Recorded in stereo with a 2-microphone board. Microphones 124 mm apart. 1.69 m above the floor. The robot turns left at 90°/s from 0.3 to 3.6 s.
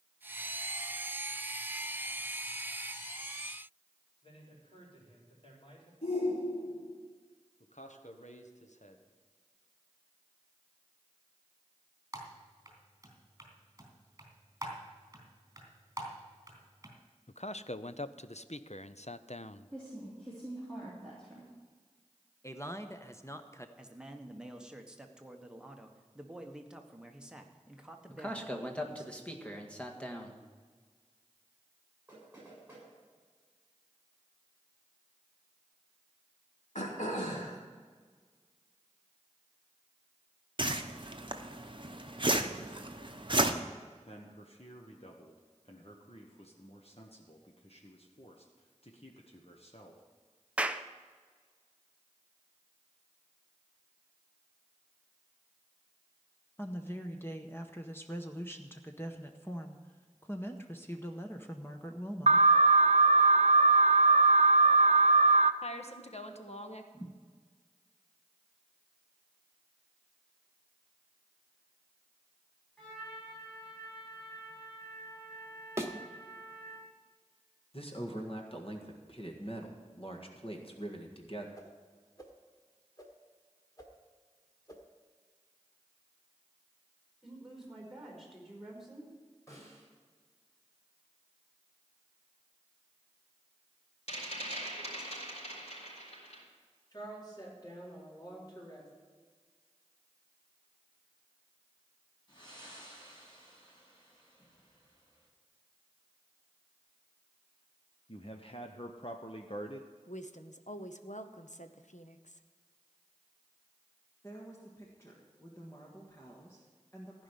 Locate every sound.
4.2 s a man speaking: 50° left (ahead or behind), 4 m
6.0 s a shout: 60° left (ahead or behind), 4 m
7.6 s a man speaking: 80° left, 1.2 m
12.1 s typing on a keyboard: 25° right (ahead or behind), 3 m
17.3 s a man speaking: 65° left (ahead or behind), 0.5 m
19.7 s a woman speaking: 5° left (ahead or behind), 3.5 m
22.4 s a man speaking: 25° left (ahead or behind), 0.9 m
23.8 s a man speaking: 5° right (ahead or behind), 1.3 m
28.1 s a man speaking: 10° left (ahead or behind), 1.6 m
32.1 s knocking: 15° right (ahead or behind), 6.5 m
36.8 s throat clearing: 80° left, 2.5 m
40.6 s a whoosh: 40° right (ahead or behind), 0.8 m
44.0 s a man speaking: 55° left (ahead or behind), 1.2 m
50.6 s a clap: 10° right (ahead or behind), 0.5 m
56.6 s a woman speaking: 20° left (ahead or behind), 0.8 m
62.3 s an alarm: 70° right (ahead or behind), 0.6 m
65.6 s a woman speaking: 60° left (ahead or behind), 1.2 m
66.9 s a thud: 55° left (ahead or behind), 5 m
72.8 s a trumpet: centre (ahead or behind), 6 m
75.8 s a thud: 25° right (ahead or behind), 1.2 m
77.7 s a man speaking: 50° left (ahead or behind), 1.7 m
81.6 s a whoosh: 30° left (ahead or behind), 1.5 m
87.2 s a woman speaking: 5° right (ahead or behind), 5 m
89.5 s a snare drum: 20° left (ahead or behind), 6.5 m
94.1 s a rattle: 60° left (ahead or behind), 4.5 m
96.9 s a woman speaking: 35° left (ahead or behind), 4 m
102.3 s breathing: 40° left (ahead or behind), 3.5 m
108.1 s a man speaking: 50° left (ahead or behind), 0.7 m
110.1 s a woman speaking: 80° left, 0.8 m
114.2 s a woman speaking: 25° left (ahead or behind), 1.7 m